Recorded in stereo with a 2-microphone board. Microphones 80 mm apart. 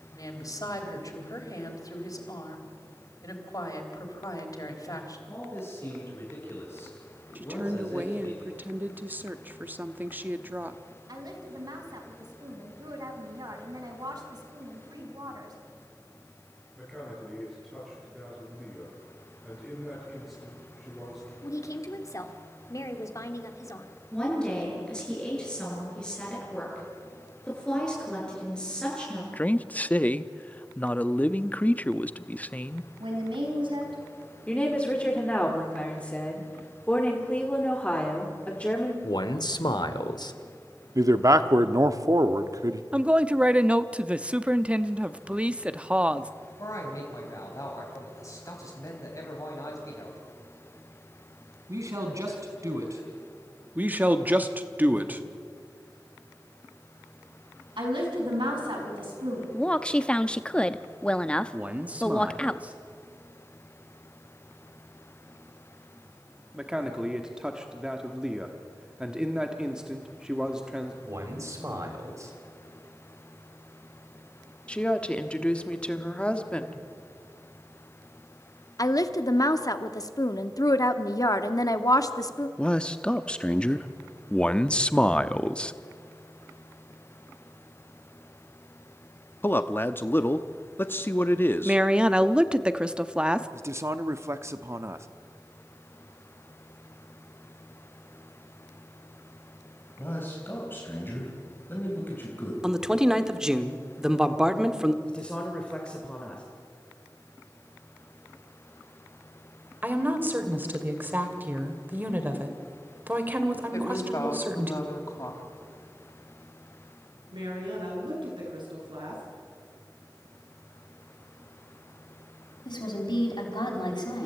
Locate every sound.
0.1 s a woman speaking: 45° left (ahead or behind), 3.5 m
5.3 s a man speaking: 30° left (ahead or behind), 7.5 m
7.3 s a woman speaking: 20° right (ahead or behind), 0.9 m
11.1 s a woman speaking: 55° right (ahead or behind), 4 m
16.7 s a man speaking: centre (ahead or behind), 9 m
21.4 s a woman speaking: 40° left (ahead or behind), 1.8 m
24.1 s a woman speaking: 10° left (ahead or behind), 8 m
29.3 s a man speaking: 20° left (ahead or behind), 0.6 m
33.0 s a woman speaking: 85° right, 4.5 m
34.5 s a woman speaking: 15° left (ahead or behind), 2.0 m
39.0 s a man speaking: 60° left (ahead or behind), 1.5 m
41.0 s a man speaking: 45° right (ahead or behind), 1.0 m
42.9 s a man speaking: 15° right (ahead or behind), 0.6 m
46.6 s a man speaking: 40° left (ahead or behind), 3.5 m
51.7 s a man speaking: 40° right (ahead or behind), 4.5 m
53.8 s a man speaking: 20° right (ahead or behind), 1.1 m
57.8 s a woman speaking: 80° right, 6 m
59.5 s a woman speaking: 15° left (ahead or behind), 0.5 m
61.5 s a man speaking: 15° right (ahead or behind), 1.0 m
66.5 s a man speaking: 5° right (ahead or behind), 1.3 m
71.0 s a man speaking: 40° right (ahead or behind), 4 m
74.7 s a woman speaking: 15° left (ahead or behind), 1.3 m
78.8 s a woman speaking: 45° left (ahead or behind), 1.1 m
82.6 s a man speaking: 15° left (ahead or behind), 0.6 m
84.3 s a man speaking: 10° left (ahead or behind), 0.7 m
89.4 s a man speaking: 25° left (ahead or behind), 0.6 m
91.6 s a woman speaking: 10° right (ahead or behind), 0.7 m
93.5 s a man speaking: 35° right (ahead or behind), 0.9 m
100.0 s a man speaking: 25° left (ahead or behind), 3.5 m
102.6 s a man speaking: 10° right (ahead or behind), 1.2 m
105.0 s a man speaking: 15° left (ahead or behind), 2.5 m
109.8 s a woman speaking: 25° right (ahead or behind), 2.5 m
113.7 s a woman speaking: 40° left (ahead or behind), 3 m
117.3 s a woman speaking: 70° right (ahead or behind), 7.5 m
122.7 s a woman speaking: 65° left (ahead or behind), 5 m